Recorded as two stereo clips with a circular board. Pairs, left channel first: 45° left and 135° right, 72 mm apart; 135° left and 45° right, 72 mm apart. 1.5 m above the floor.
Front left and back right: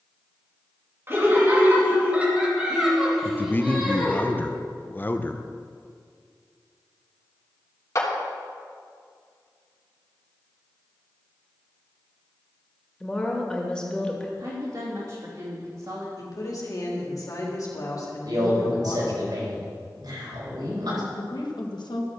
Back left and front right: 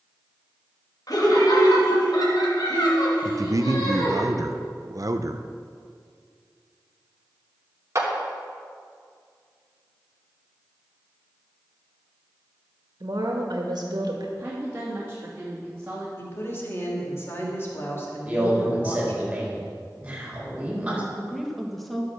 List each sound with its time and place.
1.1 s laughter: 170° left, 2.5 m; by 4.2 s 130° left, 3.5 m
3.2 s a man speaking: 15° right, 0.7 m
8.0 s a clap: straight ahead, 1.7 m
13.0 s a woman speaking: 35° right, 1.9 m
14.4 s a woman speaking: 110° right, 2.5 m
16.2 s a woman speaking: 85° left, 2.5 m
18.2 s a man speaking: 115° right, 4 m
21.1 s a woman speaking: 50° left, 1.6 m